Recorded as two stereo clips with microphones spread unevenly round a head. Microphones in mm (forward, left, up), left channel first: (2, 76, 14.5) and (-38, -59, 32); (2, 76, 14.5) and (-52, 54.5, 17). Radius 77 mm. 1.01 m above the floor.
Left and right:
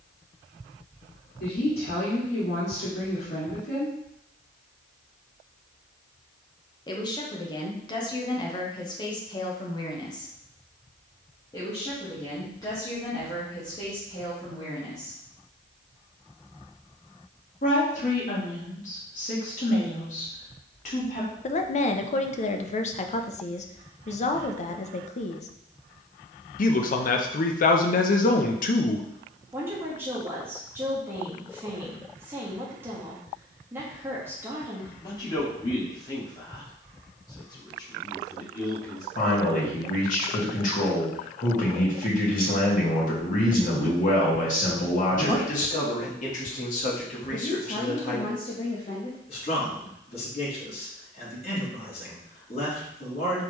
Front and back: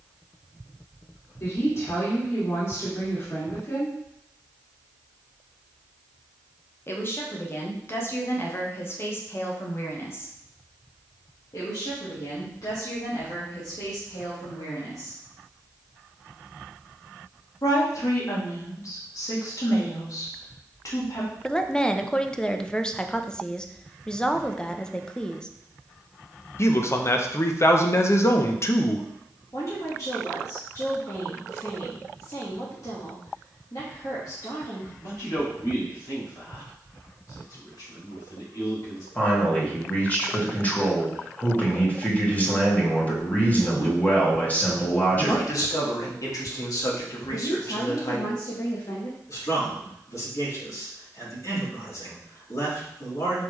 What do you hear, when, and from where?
1.4 s a woman speaking: 60° left, 1.8 m
6.9 s a woman speaking: 35° left, 1.0 m
11.5 s a woman speaking: 10° left, 1.5 m
17.6 s a woman speaking: 40° left, 1.6 m
21.4 s a woman speaking: 95° left, 0.6 m
26.6 s a man speaking: 60° left, 0.6 m
29.5 s a woman speaking: 30° right, 1.4 m
35.0 s a man speaking: 10° left, 1.9 m
39.1 s a man speaking: 80° left, 1.6 m
45.2 s a man speaking: 35° left, 1.4 m
47.3 s a woman speaking: 20° left, 0.9 m
49.3 s a man speaking: 30° left, 2.5 m